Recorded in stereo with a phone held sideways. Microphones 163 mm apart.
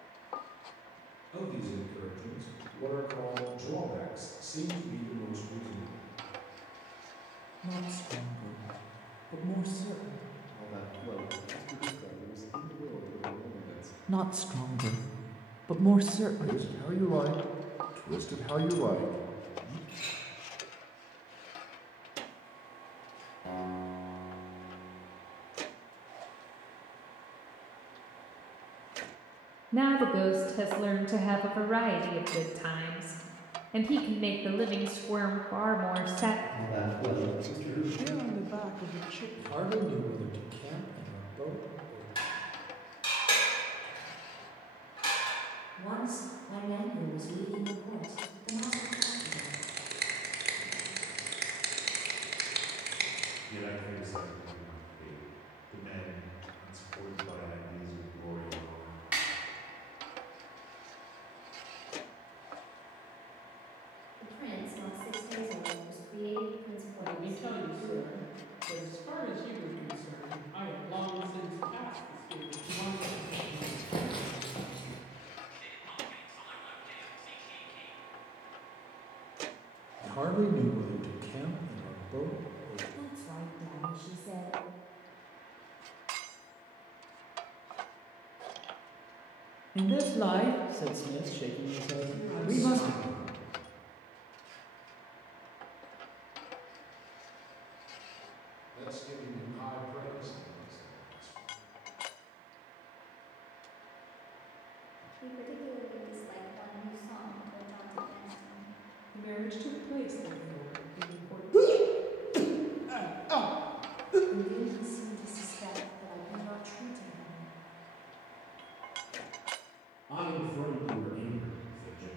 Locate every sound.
1.3 s a man speaking: 75° left (ahead or behind), 2.5 m
7.6 s a woman speaking: 60° left (ahead or behind), 0.9 m
10.4 s a man speaking: 20° left (ahead or behind), 1.1 m
14.1 s a woman speaking: 5° right (ahead or behind), 0.5 m
16.4 s a man speaking: 15° left (ahead or behind), 0.7 m
19.9 s a clink: 55° left (ahead or behind), 1.4 m
23.4 s a guitar: 65° left (ahead or behind), 1.2 m
29.7 s a woman speaking: 10° right (ahead or behind), 0.6 m
36.4 s a man speaking: 65° left (ahead or behind), 1.9 m
38.0 s a woman speaking: 5° left (ahead or behind), 0.8 m
39.4 s a man speaking: 30° right (ahead or behind), 0.9 m
42.1 s dishes clattering: 30° left (ahead or behind), 1.9 m
45.8 s a woman speaking: 30° left (ahead or behind), 2.5 m
48.5 s a finger snap: 80° right, 0.8 m
53.5 s a man speaking: 50° left (ahead or behind), 2.5 m
59.1 s a snare drum: 10° right (ahead or behind), 2 m
64.2 s a woman speaking: 35° right (ahead or behind), 3 m
67.0 s a woman speaking: 35° left (ahead or behind), 1.4 m
72.6 s running footsteps: 30° left (ahead or behind), 3 m; by 75.0 s 25° left (ahead or behind), 0.9 m
75.5 s whispering: 5° left (ahead or behind), 1.3 m
80.0 s a man speaking: 20° right (ahead or behind), 0.9 m
83.0 s a woman speaking: 5° right (ahead or behind), 0.9 m
89.8 s a man speaking: 15° left (ahead or behind), 0.9 m
91.9 s a man speaking: 55° left (ahead or behind), 1.7 m
98.7 s a man speaking: centre (ahead or behind), 2 m
105.2 s a woman speaking: 30° left (ahead or behind), 1.6 m
109.1 s a woman speaking: 40° left (ahead or behind), 1.7 m
111.5 s a shout: 15° left (ahead or behind), 0.7 m
114.3 s a woman speaking: 15° right (ahead or behind), 1.6 m
120.1 s a man speaking: 55° left (ahead or behind), 1.4 m